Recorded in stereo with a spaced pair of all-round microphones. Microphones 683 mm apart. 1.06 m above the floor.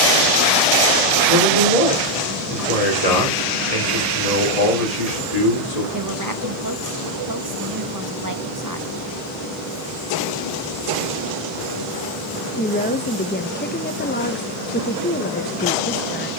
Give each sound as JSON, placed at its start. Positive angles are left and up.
{"t": 1.3, "sound": "a man speaking", "side_deg": 65, "distance_m": 4.5}
{"t": 5.9, "sound": "a woman speaking", "side_deg": -30, "distance_m": 1.6}
{"t": 12.6, "sound": "a woman speaking", "side_deg": 15, "distance_m": 0.7}